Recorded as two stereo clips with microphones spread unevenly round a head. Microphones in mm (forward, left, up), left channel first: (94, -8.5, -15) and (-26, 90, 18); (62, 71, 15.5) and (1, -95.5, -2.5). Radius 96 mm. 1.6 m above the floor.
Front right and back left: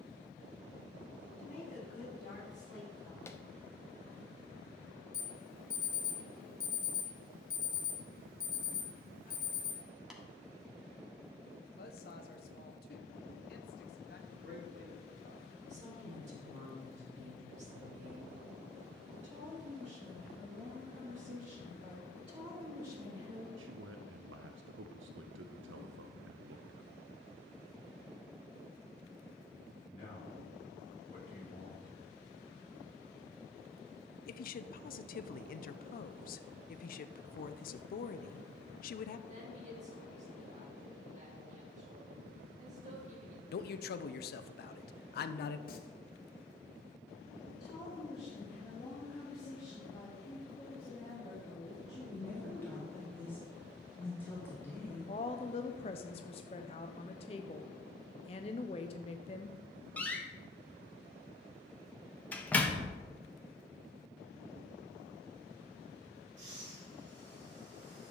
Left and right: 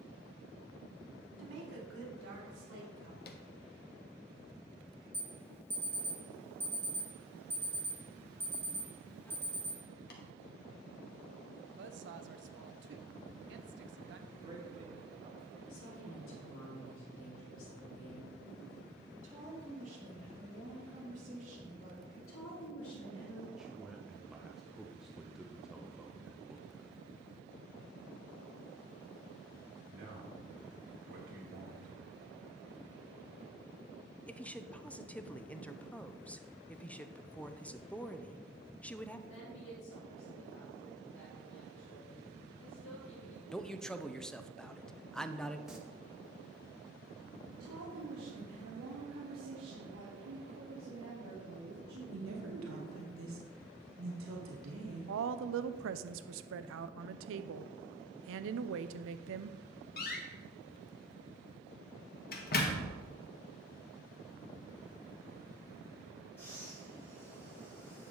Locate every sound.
1.4 s a woman speaking: 100° right, 4 m; by 3.2 s 115° right, 5.5 m
3.3 s tapping: 35° left, 0.9 m
5.1 s an alarm: 5° right, 1.9 m
10.1 s tapping: 60° left, 1.8 m
11.8 s a woman speaking: 85° right, 0.9 m
14.3 s a man speaking: straight behind, 2.5 m
15.6 s a woman speaking: 95° left, 3.5 m
19.1 s a woman speaking: 165° right, 3 m
22.2 s a woman speaking: 85° left, 2.5 m
23.6 s a man speaking: 160° left, 0.5 m
29.8 s a man speaking: 105° right, 3 m
34.3 s a woman speaking: 10° right, 0.6 m
39.3 s a woman speaking: 100° left, 3 m
43.5 s a man speaking: 15° right, 0.7 m
45.7 s singing: 20° right, 1.3 m
47.5 s a woman speaking: 115° right, 3 m
52.1 s a woman speaking: 120° right, 1.3 m
55.1 s a woman speaking: 105° right, 0.6 m
60.0 s a door slam: 45° left, 1.3 m
66.4 s breathing: 150° left, 2.5 m